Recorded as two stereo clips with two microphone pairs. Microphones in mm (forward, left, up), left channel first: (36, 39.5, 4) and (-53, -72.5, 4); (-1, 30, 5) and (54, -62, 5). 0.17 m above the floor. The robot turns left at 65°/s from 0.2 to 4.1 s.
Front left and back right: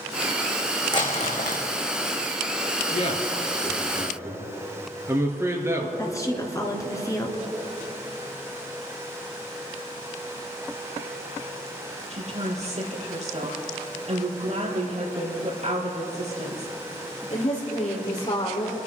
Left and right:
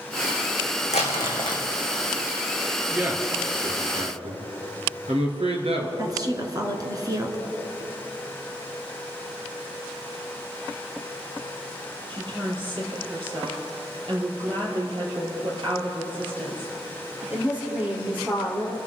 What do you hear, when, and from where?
0.9 s crumpling: 110° left, 2 m; by 1.6 s 65° left, 2 m
2.9 s a man speaking: 20° left, 3 m; by 5.9 s 55° right, 3 m
6.0 s a woman speaking: 10° right, 2.5 m
12.1 s a woman speaking: 90° right, 5 m
17.3 s a woman speaking: 15° left, 4.5 m